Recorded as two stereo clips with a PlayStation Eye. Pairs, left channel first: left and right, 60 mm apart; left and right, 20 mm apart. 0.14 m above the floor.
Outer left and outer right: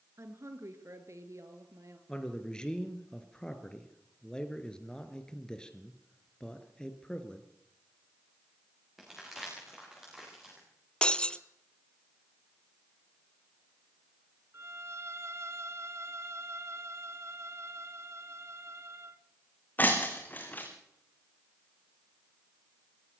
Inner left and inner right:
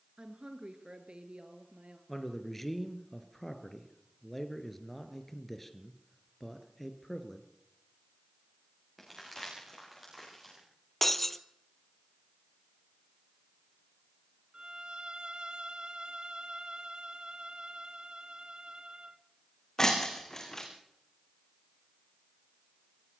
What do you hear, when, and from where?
0.2 s a woman speaking: 50° right (ahead or behind), 2.5 m; by 2.0 s 55° right (ahead or behind), 3.5 m
2.1 s a man speaking: 15° left (ahead or behind), 2.5 m
9.0 s crumpling: 5° right (ahead or behind), 9.5 m
11.0 s breaking glass: 15° left (ahead or behind), 0.8 m
14.5 s a violin: 50° right (ahead or behind), 0.9 m
19.8 s breaking glass: 30° left (ahead or behind), 3.5 m